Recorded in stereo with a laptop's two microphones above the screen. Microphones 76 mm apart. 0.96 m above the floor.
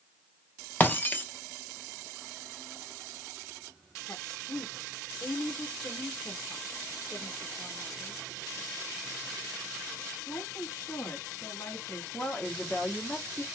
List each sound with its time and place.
0.8 s breaking glass: 25° left (ahead or behind), 0.9 m
4.1 s a woman speaking: 55° left (ahead or behind), 0.7 m
10.3 s a woman speaking: 40° left (ahead or behind), 1.5 m
12.1 s a woman speaking: 20° left (ahead or behind), 0.8 m